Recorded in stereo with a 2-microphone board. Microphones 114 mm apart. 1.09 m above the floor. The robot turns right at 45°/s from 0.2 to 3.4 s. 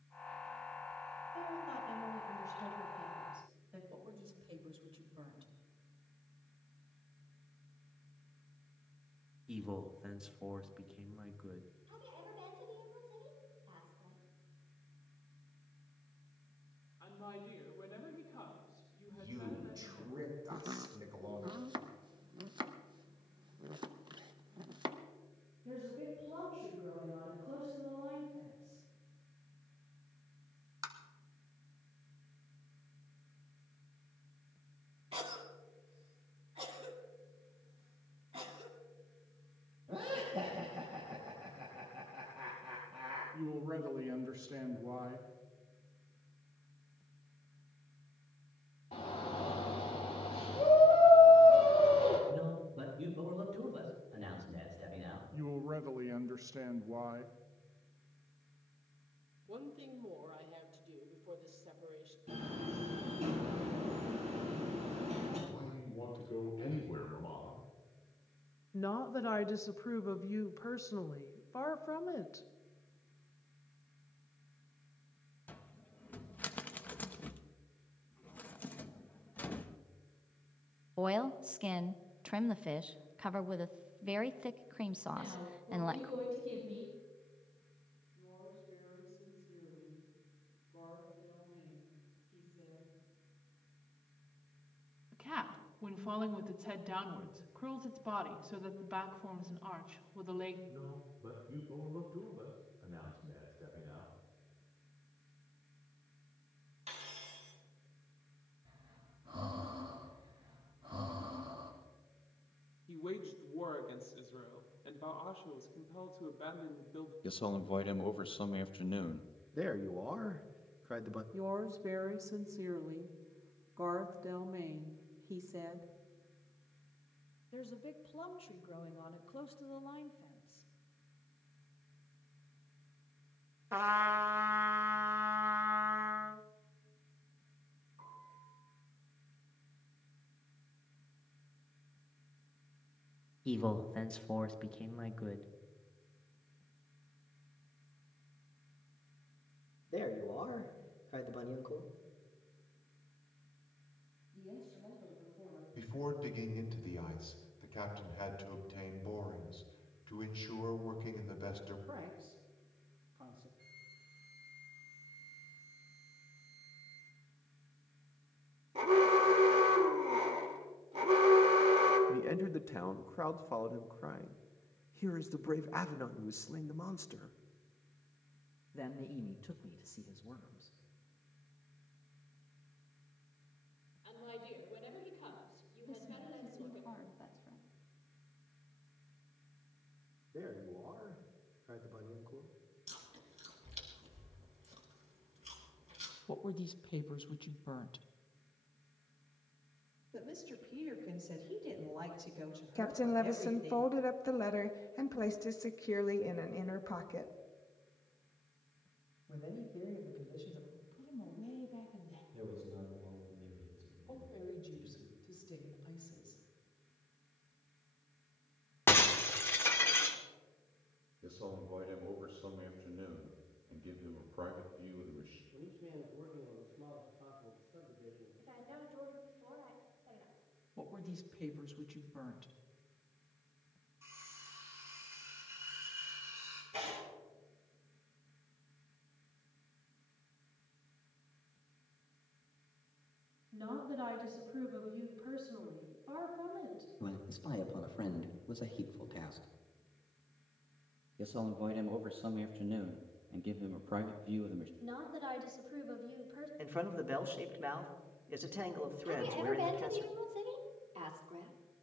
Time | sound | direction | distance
1.3 | a woman speaking | 100° left | 5.5 m
3.9 | a woman speaking | 55° right (ahead or behind) | 2.5 m
9.5 | a man speaking | 5° right (ahead or behind) | 1.2 m
11.9 | a woman speaking | 50° right (ahead or behind) | 5 m
17.0 | a woman speaking | 35° left (ahead or behind) | 2.5 m
19.1 | a man speaking | 35° right (ahead or behind) | 4.5 m
20.5 | chopping | 40° right (ahead or behind) | 0.7 m
25.6 | a woman speaking | 75° right (ahead or behind) | 7.5 m
30.8 | tapping | 35° right (ahead or behind) | 1.3 m
35.1 | a cough | 55° right (ahead or behind) | 2 m
39.9 | laughter | 60° right (ahead or behind) | 5.5 m
43.3 | a man speaking | 35° right (ahead or behind) | 2.5 m
48.9 | a shout | 80° left | 2.5 m
52.3 | a man speaking | 85° right | 8.5 m
55.3 | a man speaking | 30° right (ahead or behind) | 0.7 m
59.5 | a woman speaking | 60° right (ahead or behind) | 1.6 m
62.3 | a door slam | 75° right (ahead or behind) | 8.5 m
65.5 | a man speaking | 55° left (ahead or behind) | 3.5 m
68.7 | a woman speaking | 25° left (ahead or behind) | 0.7 m
75.5 | a cupboard door | 15° left (ahead or behind) | 0.6 m
81.0 | a woman speaking | 10° right (ahead or behind) | 0.6 m
85.1 | a woman speaking | 85° right | 5 m
88.2 | a woman speaking | 70° left (ahead or behind) | 9.5 m
95.1 | a woman speaking | 10° right (ahead or behind) | 1.6 m
100.7 | a man speaking | 30° right (ahead or behind) | 3 m
106.9 | cutlery clinking | 80° right | 7.5 m
108.7 | breathing | 45° right (ahead or behind) | 2 m
112.9 | a woman speaking | 60° left (ahead or behind) | 1.2 m
117.2 | a man speaking | 50° left (ahead or behind) | 0.7 m
119.5 | a man speaking | 5° right (ahead or behind) | 1.0 m
121.3 | a woman speaking | 25° right (ahead or behind) | 1.3 m
127.5 | a woman speaking | 55° left (ahead or behind) | 1.4 m
133.7 | a trumpet | 20° right (ahead or behind) | 0.8 m
138.0 | a piano | 80° right | 6.5 m
143.4 | a man speaking | 10° left (ahead or behind) | 0.9 m
149.9 | a man speaking | 70° left (ahead or behind) | 1.6 m
154.3 | a woman speaking | centre (ahead or behind) | 6 m
155.7 | a man speaking | 50° left (ahead or behind) | 3 m
161.9 | a man speaking | 45° right (ahead or behind) | 1.6 m
163.6 | a flute | 45° right (ahead or behind) | 4 m
168.8 | an alarm | 65° right (ahead or behind) | 2 m
172.1 | a man speaking | 25° left (ahead or behind) | 0.8 m
178.7 | a man speaking | 25° left (ahead or behind) | 0.9 m
184.0 | a woman speaking | 75° left (ahead or behind) | 3.5 m
185.9 | a woman speaking | 30° left (ahead or behind) | 1.9 m
190.3 | a man speaking | 25° right (ahead or behind) | 2.5 m
192.9 | chewing | 75° right (ahead or behind) | 2.5 m
196.3 | a woman speaking | 45° left (ahead or behind) | 0.6 m
200.1 | a woman speaking | 40° right (ahead or behind) | 3.5 m
202.8 | a woman speaking | 30° left (ahead or behind) | 1.2 m
209.3 | a man speaking | 40° left (ahead or behind) | 5.5 m
210.7 | a woman speaking | 75° left (ahead or behind) | 6 m
212.3 | a man speaking | 75° right (ahead or behind) | 4.5 m
214.1 | a woman speaking | 45° left (ahead or behind) | 3.5 m
218.9 | breaking glass | 20° left (ahead or behind) | 1.1 m
221.2 | a man speaking | 60° right (ahead or behind) | 2 m
225.5 | a man speaking | 90° right | 3 m
228.4 | a woman speaking | 70° right (ahead or behind) | 5 m
230.8 | a woman speaking | 5° right (ahead or behind) | 1.6 m
234.0 | cutlery clinking | 25° right (ahead or behind) | 5 m
236.7 | tearing paper | 70° right (ahead or behind) | 8 m
243.5 | a woman speaking | 45° right (ahead or behind) | 7.5 m
247.0 | a man speaking | 45° left (ahead or behind) | 1.7 m
251.2 | a man speaking | 55° right (ahead or behind) | 0.8 m
254.8 | a woman speaking | 45° right (ahead or behind) | 2.5 m
256.6 | a man speaking | 20° right (ahead or behind) | 1.6 m
259.1 | a woman speaking | 85° right | 2.5 m